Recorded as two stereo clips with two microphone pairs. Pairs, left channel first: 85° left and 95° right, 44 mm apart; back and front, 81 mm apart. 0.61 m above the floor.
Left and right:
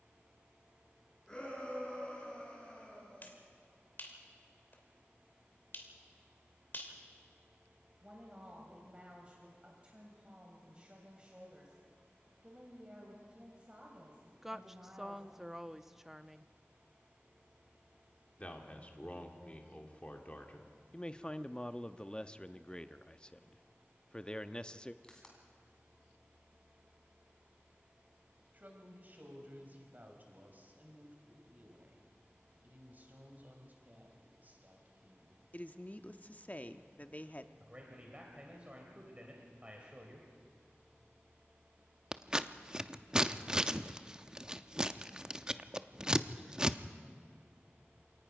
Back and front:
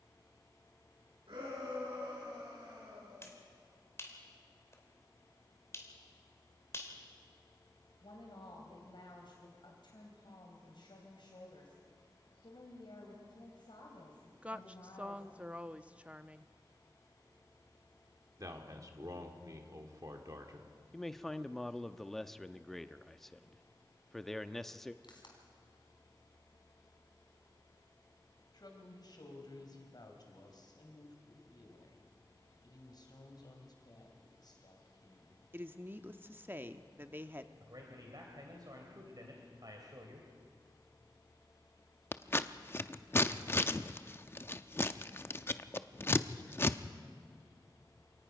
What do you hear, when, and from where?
1.3 s a shout: 5° left, 6 m
3.2 s a finger snap: 120° left, 2.5 m
8.0 s a woman speaking: 165° right, 3 m
14.4 s a woman speaking: 30° right, 0.6 m
18.4 s a man speaking: 30° left, 1.8 m
20.9 s a man speaking: 95° left, 0.5 m
25.0 s a pop: 155° left, 3.5 m
28.5 s a woman speaking: 150° right, 4 m
35.5 s a woman speaking: 45° left, 0.9 m
37.6 s a man speaking: 35° right, 2.5 m
42.1 s scissors: 160° right, 0.6 m